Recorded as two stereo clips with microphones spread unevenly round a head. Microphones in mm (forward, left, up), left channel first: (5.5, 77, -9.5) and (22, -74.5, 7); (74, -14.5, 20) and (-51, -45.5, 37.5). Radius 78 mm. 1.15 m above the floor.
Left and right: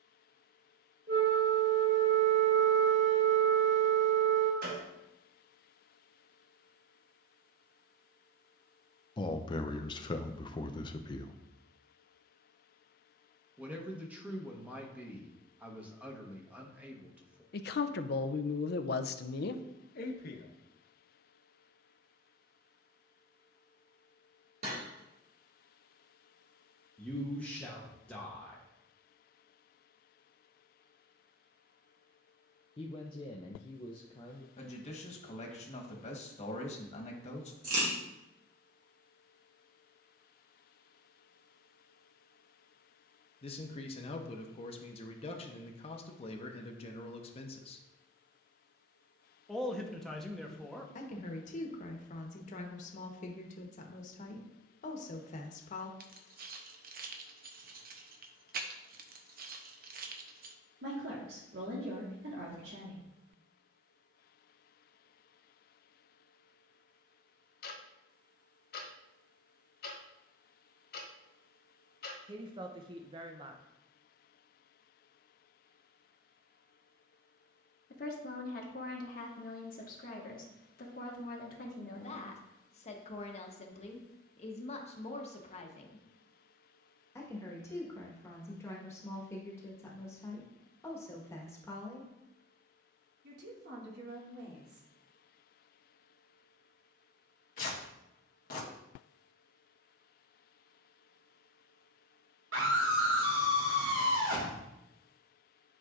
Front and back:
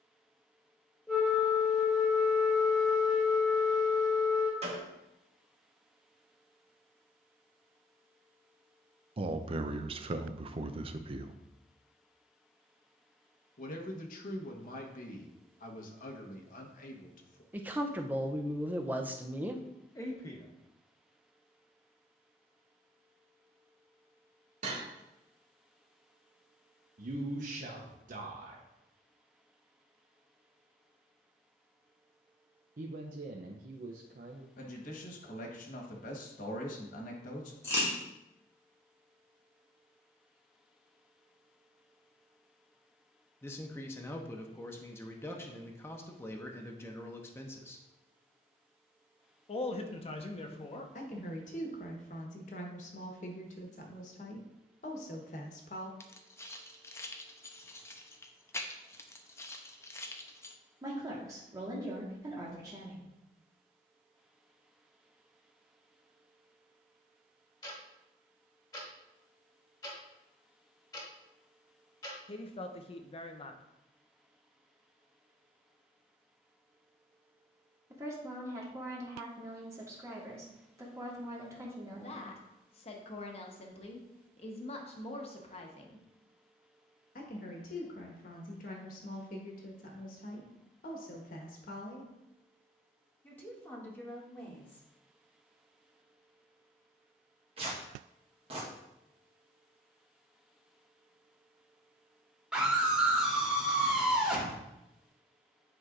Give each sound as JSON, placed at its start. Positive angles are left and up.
{"t": 1.1, "sound": "a flute", "azimuth_deg": -75, "distance_m": 2.5}
{"t": 4.6, "sound": "a gunshot", "azimuth_deg": -125, "distance_m": 1.5}
{"t": 9.2, "sound": "a man speaking", "azimuth_deg": 145, "distance_m": 0.5}
{"t": 13.6, "sound": "a man speaking", "azimuth_deg": 0, "distance_m": 1.2}
{"t": 17.5, "sound": "a man speaking", "azimuth_deg": 115, "distance_m": 0.5}
{"t": 19.9, "sound": "a man speaking", "azimuth_deg": 80, "distance_m": 1.0}
{"t": 24.6, "sound": "cutlery clinking", "azimuth_deg": -135, "distance_m": 1.9}
{"t": 27.0, "sound": "a man speaking", "azimuth_deg": 175, "distance_m": 0.9}
{"t": 32.8, "sound": "a man speaking", "azimuth_deg": 160, "distance_m": 0.5}
{"t": 34.6, "sound": "a man speaking", "azimuth_deg": 45, "distance_m": 1.3}
{"t": 37.6, "sound": "a crack", "azimuth_deg": -60, "distance_m": 3.0}
{"t": 43.4, "sound": "a man speaking", "azimuth_deg": 70, "distance_m": 0.8}
{"t": 49.5, "sound": "a man speaking", "azimuth_deg": 15, "distance_m": 0.9}
{"t": 51.0, "sound": "a woman speaking", "azimuth_deg": 50, "distance_m": 1.1}
{"t": 56.0, "sound": "keys jangling", "azimuth_deg": -60, "distance_m": 0.7}
{"t": 60.8, "sound": "a woman speaking", "azimuth_deg": -100, "distance_m": 1.5}
{"t": 67.6, "sound": "ticking", "azimuth_deg": 80, "distance_m": 1.4}
{"t": 72.3, "sound": "a woman speaking", "azimuth_deg": -20, "distance_m": 0.6}
{"t": 77.9, "sound": "a woman speaking", "azimuth_deg": 125, "distance_m": 1.5}
{"t": 81.9, "sound": "a woman speaking", "azimuth_deg": 50, "distance_m": 1.0}
{"t": 87.2, "sound": "a woman speaking", "azimuth_deg": 25, "distance_m": 1.4}
{"t": 93.2, "sound": "a woman speaking", "azimuth_deg": -60, "distance_m": 2.0}
{"t": 97.6, "sound": "tearing paper", "azimuth_deg": 140, "distance_m": 1.5}
{"t": 102.5, "sound": "a scream", "azimuth_deg": -80, "distance_m": 3.0}